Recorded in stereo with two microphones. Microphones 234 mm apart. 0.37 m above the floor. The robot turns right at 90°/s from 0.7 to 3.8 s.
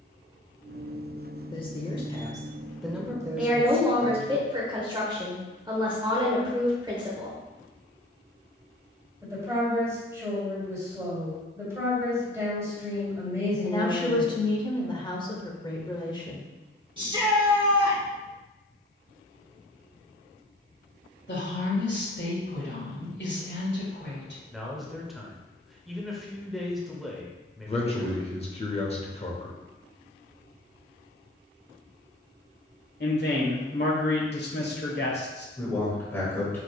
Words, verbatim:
They are no longer fit for construction unless on an approved principle. But the progress shoreward was slow. The progress downstream amazingly And now rapid. She was to meet him in the house of her great relation. Shut! The harness they put on is antiquate. Now is their time. Even a few days' delay may Eventually, his curiosity conquered. In vain, Marguerite dismissed her guests. We walked back up to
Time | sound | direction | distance
1.5 | a man speaking | 20° left (ahead or behind) | 0.8 m
3.4 | a woman speaking | 5° right (ahead or behind) | 0.8 m
9.2 | a woman speaking | 15° right (ahead or behind) | 2 m
13.7 | a woman speaking | 20° left (ahead or behind) | 0.8 m
17.0 | a shout | 20° right (ahead or behind) | 0.8 m
21.3 | a woman speaking | 50° left (ahead or behind) | 1.6 m
24.5 | a man speaking | centre (ahead or behind) | 0.9 m
27.7 | a man speaking | 25° left (ahead or behind) | 0.9 m
33.0 | a man speaking | 45° left (ahead or behind) | 1.2 m
35.6 | a man speaking | 10° left (ahead or behind) | 1.6 m